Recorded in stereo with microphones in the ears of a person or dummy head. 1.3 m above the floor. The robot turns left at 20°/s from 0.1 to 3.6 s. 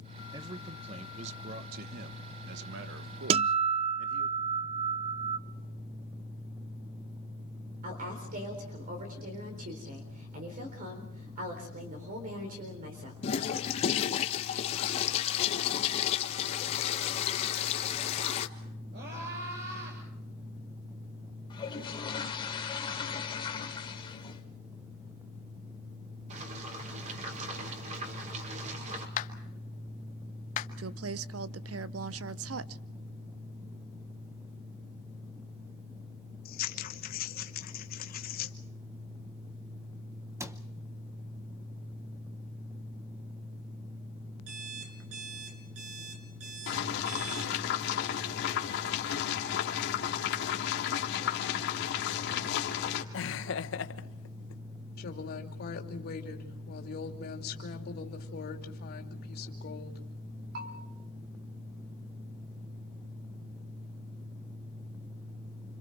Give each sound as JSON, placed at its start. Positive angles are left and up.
{"t": 0.3, "sound": "a man speaking", "azimuth_deg": -20, "distance_m": 1.3}
{"t": 3.3, "sound": "a guitar", "side_deg": -30, "distance_m": 0.6}
{"t": 7.8, "sound": "a woman speaking", "side_deg": -50, "distance_m": 4.0}
{"t": 13.2, "sound": "a toilet flushing", "side_deg": 40, "distance_m": 1.4}
{"t": 18.9, "sound": "a scream", "side_deg": -65, "distance_m": 7.0}
{"t": 21.5, "sound": "a toilet flushing", "side_deg": 25, "distance_m": 1.9}
{"t": 26.3, "sound": "boiling", "side_deg": -40, "distance_m": 5.0}
{"t": 29.2, "sound": "a clap", "side_deg": 50, "distance_m": 1.6}
{"t": 30.8, "sound": "a woman speaking", "side_deg": -75, "distance_m": 0.7}
{"t": 36.5, "sound": "scissors", "side_deg": 45, "distance_m": 1.0}
{"t": 40.4, "sound": "a cupboard door", "side_deg": -20, "distance_m": 0.8}
{"t": 44.5, "sound": "an alarm clock", "side_deg": -85, "distance_m": 7.0}
{"t": 46.7, "sound": "boiling", "side_deg": 70, "distance_m": 2.5}
{"t": 53.1, "sound": "laughter", "side_deg": 75, "distance_m": 1.3}
{"t": 55.0, "sound": "a woman speaking", "side_deg": 50, "distance_m": 3.0}
{"t": 60.5, "sound": "a bell", "side_deg": -55, "distance_m": 4.0}